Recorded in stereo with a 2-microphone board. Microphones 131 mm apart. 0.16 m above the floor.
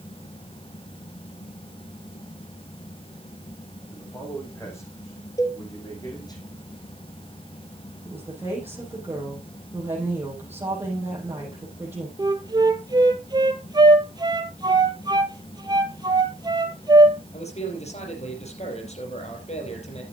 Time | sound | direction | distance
3.9 | a man speaking | 15° left (ahead or behind) | 8.5 m
5.4 | a cowbell | 30° left (ahead or behind) | 2.5 m
8.1 | a woman speaking | 15° right (ahead or behind) | 5.5 m
12.2 | a flute | 30° right (ahead or behind) | 1.4 m
17.3 | a man speaking | 55° left (ahead or behind) | 4.5 m